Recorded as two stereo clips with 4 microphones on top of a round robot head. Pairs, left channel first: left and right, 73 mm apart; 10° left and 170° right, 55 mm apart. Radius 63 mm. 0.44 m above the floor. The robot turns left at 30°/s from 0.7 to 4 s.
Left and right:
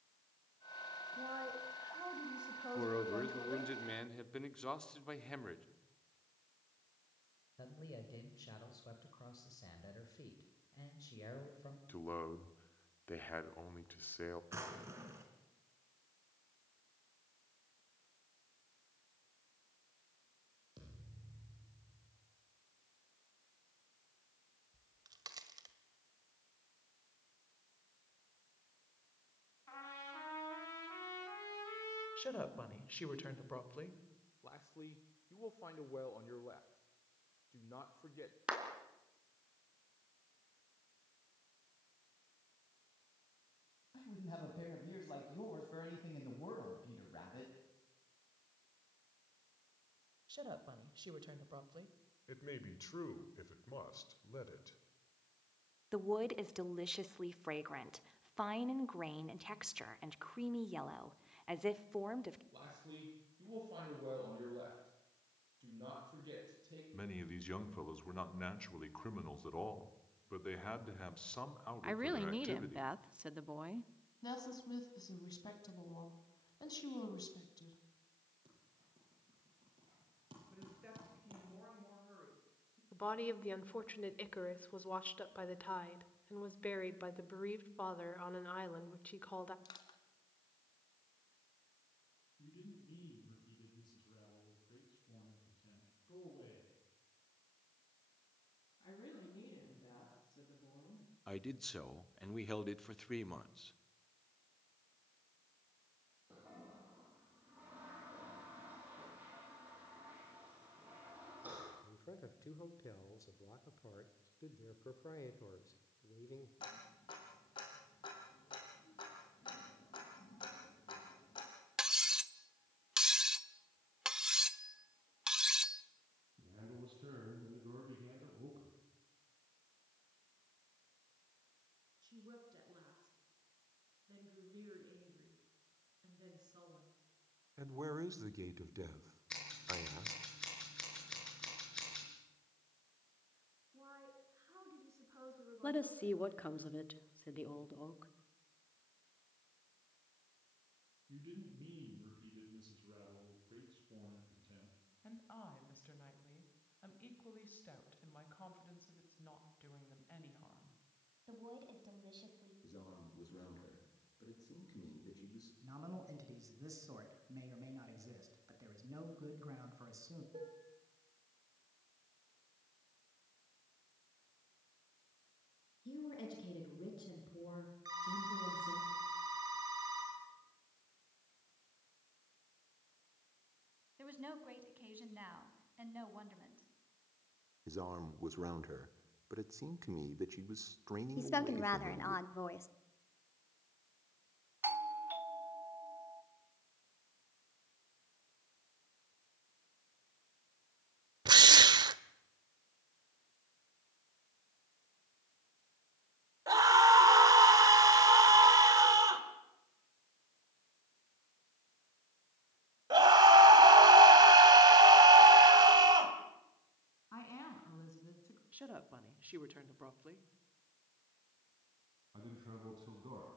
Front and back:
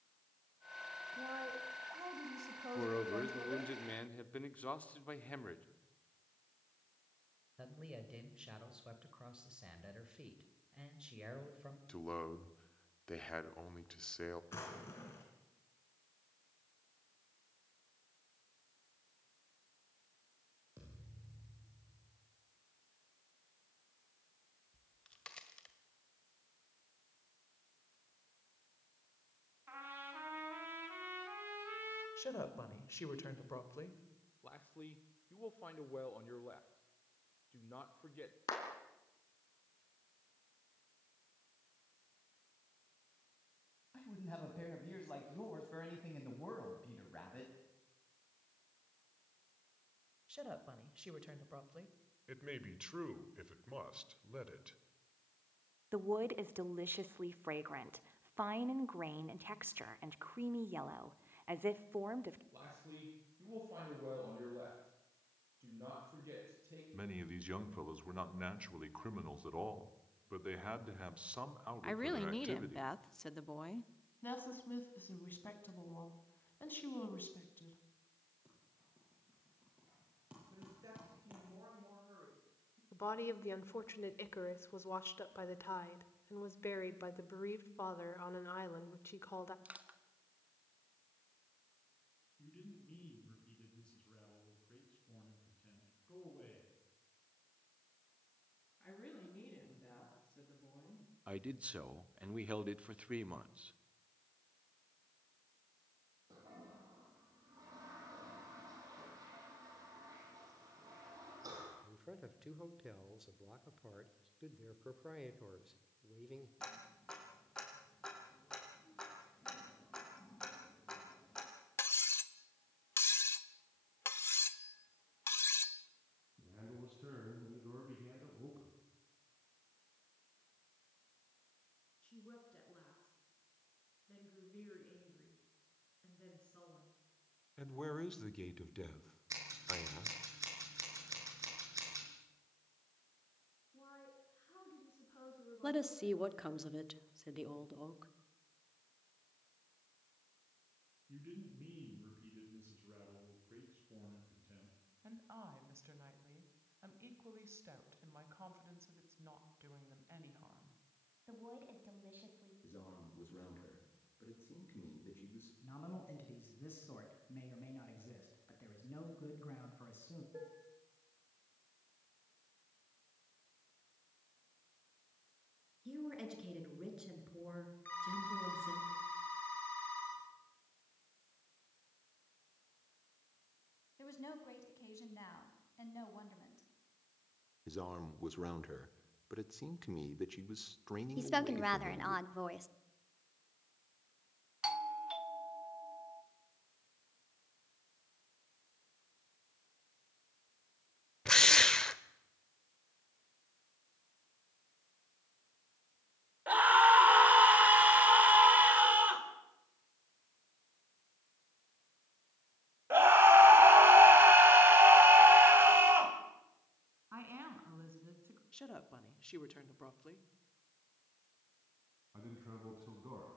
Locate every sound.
1.2 s a woman speaking: 130° right, 3 m; by 3.8 s 155° left, 3 m
2.8 s a man speaking: 60° left, 1.4 m; by 5.7 s 25° left, 1.4 m
7.6 s a man speaking: 120° left, 2.5 m
11.9 s a man speaking: 70° left, 1.3 m
14.5 s a drawer: 35° right, 3.5 m
20.8 s a thud: 120° right, 8 m
24.7 s a crack: 60° right, 1.7 m
29.7 s a trumpet: 145° left, 6 m
32.2 s a woman speaking: 25° left, 2.5 m
34.4 s a man speaking: 55° left, 1.1 m
38.5 s a clap: 15° right, 4.5 m
43.9 s a man speaking: 75° left, 3.5 m
50.3 s a woman speaking: 95° right, 1.9 m
52.3 s a man speaking: 120° left, 1.9 m
55.9 s a woman speaking: 170° right, 1.0 m
62.5 s a man speaking: 125° right, 9.5 m
66.9 s a man speaking: 150° left, 1.4 m
71.8 s a woman speaking: 50° right, 0.7 m
74.2 s a woman speaking: 60° left, 3.5 m
78.5 s typing on a keyboard: 100° right, 8 m
80.5 s a woman speaking: 165° right, 10 m
82.9 s a woman speaking: 25° left, 1.6 m
89.7 s crushing: 130° left, 1.6 m
92.4 s a man speaking: 80° left, 6 m
98.8 s a woman speaking: 85° left, 9.5 m
101.3 s a man speaking: 170° left, 0.9 m
106.3 s a toilet flushing: 160° right, 5.5 m
111.8 s a man speaking: 110° left, 1.7 m
116.6 s ticking: 90° left, 6.5 m
121.8 s cutlery clinking: 10° right, 0.8 m
126.4 s a man speaking: 105° right, 4 m
132.0 s a woman speaking: 65° right, 5.5 m
137.6 s a man speaking: 65° right, 1.5 m
139.3 s scissors: 170° left, 5.5 m
143.7 s a woman speaking: 40° right, 6 m
145.6 s a woman speaking: 120° left, 1.2 m
151.1 s a man speaking: 120° right, 8.5 m
155.0 s a woman speaking: 160° left, 2.5 m
161.3 s a woman speaking: 110° right, 4 m
162.6 s a man speaking: 55° left, 9 m
165.6 s a man speaking: 45° right, 4 m
170.3 s dishes clattering: 105° right, 5.5 m
175.8 s a woman speaking: 110° left, 7 m
177.8 s a phone ringing: 55° right, 5 m
184.0 s a woman speaking: 25° right, 3 m
187.7 s a man speaking: 85° right, 0.9 m
191.2 s a woman speaking: 105° left, 1.0 m
194.6 s a doorbell: 110° right, 1.3 m
201.2 s a drill: 70° right, 0.5 m
206.5 s a scream: 115° right, 2 m
212.9 s a scream: 120° right, 3 m
217.1 s a woman speaking: 145° left, 4.5 m
218.5 s a woman speaking: 45° right, 1.4 m
222.1 s a man speaking: 115° right, 4 m